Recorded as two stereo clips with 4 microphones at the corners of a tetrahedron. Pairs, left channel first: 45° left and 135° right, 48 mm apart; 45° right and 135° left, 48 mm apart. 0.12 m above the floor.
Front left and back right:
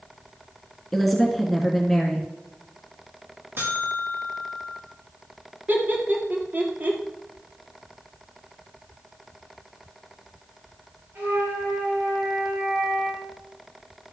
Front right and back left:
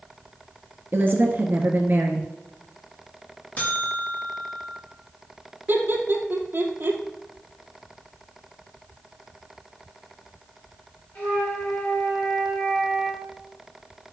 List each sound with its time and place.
0.9 s a woman speaking: 130° left, 1.5 m
3.6 s a buzzer: 105° right, 6.5 m
5.7 s laughter: 175° left, 2.5 m
11.2 s a flute: 95° right, 6.5 m